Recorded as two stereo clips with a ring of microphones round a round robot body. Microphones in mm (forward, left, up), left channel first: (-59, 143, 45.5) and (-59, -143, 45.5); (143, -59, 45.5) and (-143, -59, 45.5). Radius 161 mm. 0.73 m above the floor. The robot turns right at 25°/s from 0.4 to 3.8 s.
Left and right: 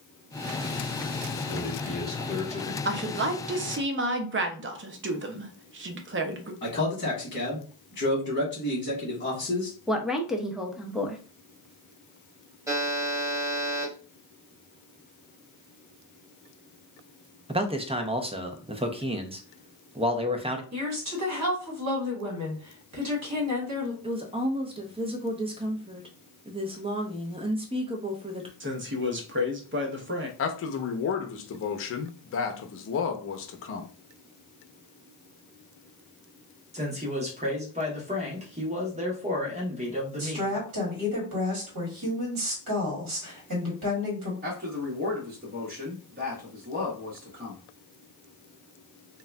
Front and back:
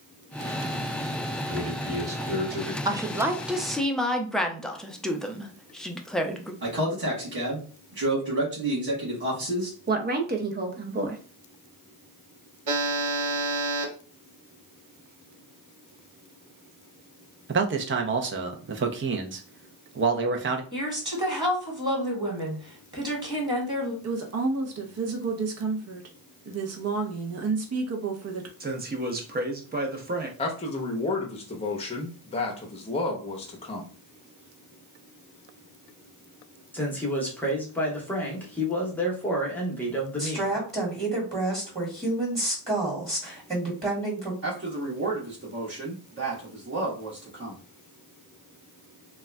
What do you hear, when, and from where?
1.5 s a man speaking: 130° left, 1.4 m; by 2.8 s 160° left, 1.4 m
2.9 s a woman speaking: 110° right, 0.5 m; by 6.5 s 85° right, 0.5 m
6.6 s a man speaking: 140° left, 1.3 m
9.9 s a woman speaking: 175° right, 0.6 m
12.7 s a buzzer: 170° right, 0.9 m
17.5 s a man speaking: 155° right, 0.6 m
20.7 s a woman speaking: 105° right, 1.6 m
24.0 s a woman speaking: 160° right, 0.7 m
28.6 s a man speaking: 130° right, 0.9 m
30.4 s a man speaking: 65° left, 0.6 m
36.7 s a man speaking: 75° right, 1.0 m
40.2 s a woman speaking: 110° right, 1.4 m
44.4 s a man speaking: 140° right, 1.2 m